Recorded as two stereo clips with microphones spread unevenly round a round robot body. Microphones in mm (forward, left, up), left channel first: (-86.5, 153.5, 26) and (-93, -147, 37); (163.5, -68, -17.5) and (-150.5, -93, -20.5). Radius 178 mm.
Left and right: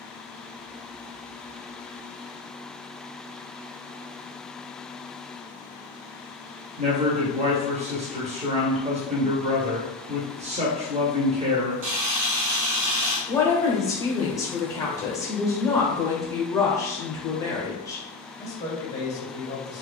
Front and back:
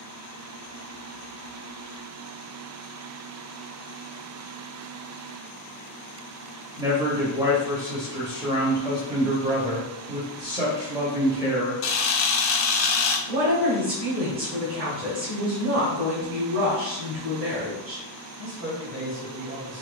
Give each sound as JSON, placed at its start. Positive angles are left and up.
{"t": 6.8, "sound": "a man speaking", "azimuth_deg": -120, "distance_m": 0.8}
{"t": 11.8, "sound": "a camera shutter", "azimuth_deg": -45, "distance_m": 0.8}
{"t": 13.3, "sound": "a woman speaking", "azimuth_deg": 155, "distance_m": 1.1}
{"t": 18.4, "sound": "a man speaking", "azimuth_deg": 160, "distance_m": 1.8}